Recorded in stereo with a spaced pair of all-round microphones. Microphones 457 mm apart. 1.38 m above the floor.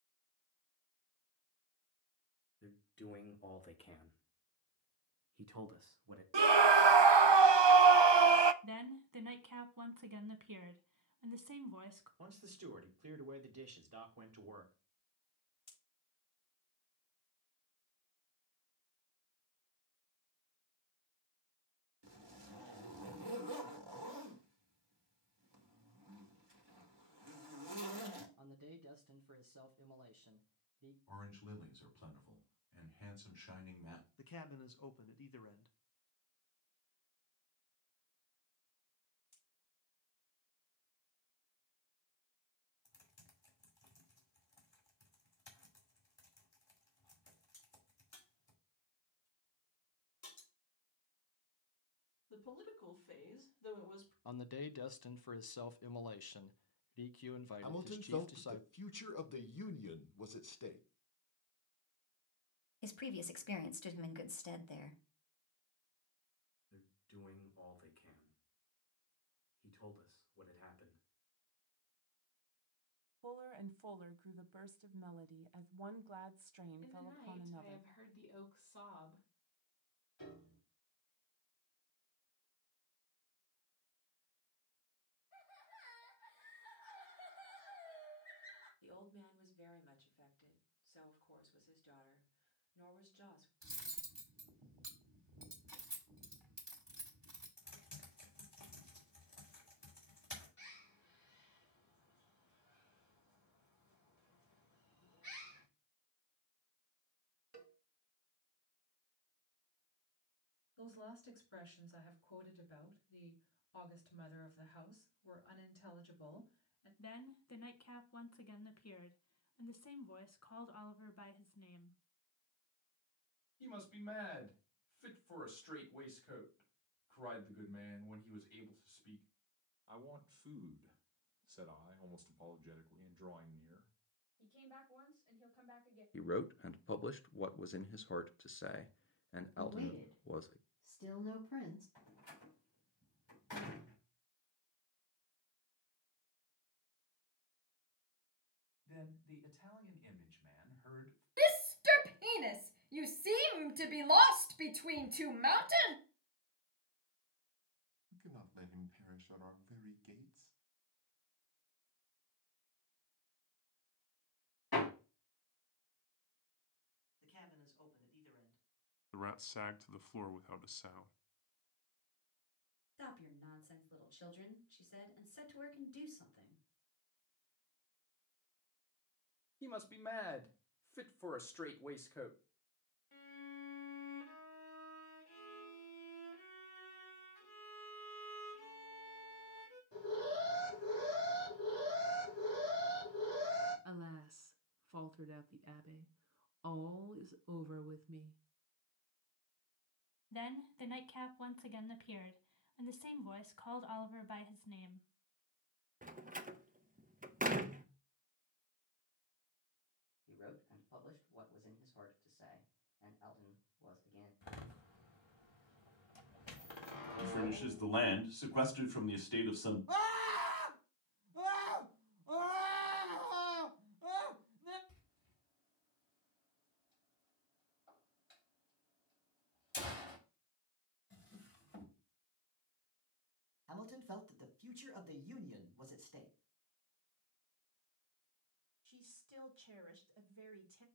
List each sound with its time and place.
2.6 s a man speaking: 25° left (ahead or behind), 1.8 m; by 6.2 s 65° right (ahead or behind), 1.0 m
6.3 s a scream: 65° right (ahead or behind), 0.6 m
8.6 s a woman speaking: 45° right (ahead or behind), 1.0 m
12.2 s a man speaking: 45° right (ahead or behind), 1.4 m
15.7 s a pop: 70° left (ahead or behind), 4.5 m
22.0 s a zipper: 60° right (ahead or behind), 1.4 m
28.4 s a man speaking: 45° right (ahead or behind), 1.0 m
31.1 s a man speaking: 55° left (ahead or behind), 3.5 m
34.2 s a man speaking: 50° left (ahead or behind), 0.7 m
39.3 s a pop: 55° left (ahead or behind), 4.5 m
42.9 s typing on a keyboard: 75° left (ahead or behind), 2 m
47.5 s a crack: 85° left, 3 m
52.3 s a woman speaking: 75° left (ahead or behind), 4 m
54.2 s a man speaking: 50° left (ahead or behind), 0.7 m
57.6 s a man speaking: 45° left (ahead or behind), 0.9 m
62.8 s a woman speaking: 75° left (ahead or behind), 1.0 m
66.7 s a man speaking: 35° left (ahead or behind), 2.5 m
73.2 s a woman speaking: 80° right, 0.7 m
76.8 s a woman speaking: 40° left (ahead or behind), 2.5 m
80.2 s a piano: 65° left (ahead or behind), 3.5 m
85.3 s laughter: 60° left (ahead or behind), 4 m
88.8 s a woman speaking: 80° left, 4.5 m
93.6 s cutlery clinking: 65° right (ahead or behind), 2.0 m
97.6 s typing on a keyboard: 60° left (ahead or behind), 2.5 m
100.6 s a bird: 40° left (ahead or behind), 2.5 m
107.5 s a cowbell: 40° right (ahead or behind), 1.9 m
110.8 s a woman speaking: 80° left, 3.5 m
117.0 s a woman speaking: 35° left (ahead or behind), 1.0 m
123.6 s a man speaking: 75° left (ahead or behind), 3 m
129.9 s a man speaking: 30° right (ahead or behind), 1.2 m
134.4 s a woman speaking: 75° left (ahead or behind), 3.5 m
136.1 s a man speaking: 25° left (ahead or behind), 0.6 m
139.6 s a woman speaking: 50° left (ahead or behind), 2 m
141.9 s a door slam: 70° left (ahead or behind), 3.5 m
148.8 s a man speaking: 60° left (ahead or behind), 4.5 m
151.4 s a shout: 20° right (ahead or behind), 0.9 m
158.1 s a man speaking: 65° right (ahead or behind), 1.3 m
164.7 s hammering: 50° left (ahead or behind), 1.6 m
167.2 s a man speaking: 75° left (ahead or behind), 4.5 m
169.1 s a man speaking: 50° left (ahead or behind), 0.5 m
173.0 s a woman speaking: 80° left, 4 m
179.6 s a man speaking: 5° left (ahead or behind), 1.3 m
183.1 s a violin: 50° left (ahead or behind), 1.7 m
189.9 s an alarm: 65° left (ahead or behind), 4 m
193.8 s a woman speaking: 35° right (ahead or behind), 0.6 m
200.3 s a woman speaking: 50° left (ahead or behind), 1.1 m
206.0 s a door slam: 20° right (ahead or behind), 0.6 m
210.3 s a man speaking: 70° left (ahead or behind), 2 m
214.4 s a door slam: 75° left (ahead or behind), 1.4 m
217.2 s a man speaking: 65° left (ahead or behind), 3 m
219.9 s a scream: 50° right (ahead or behind), 1.0 m
224.9 s a door slam: 80° left, 2.5 m
231.1 s a drawer: 25° left (ahead or behind), 1.8 m
233.7 s a man speaking: 60° right (ahead or behind), 2.0 m
238.8 s a woman speaking: 75° right (ahead or behind), 1.4 m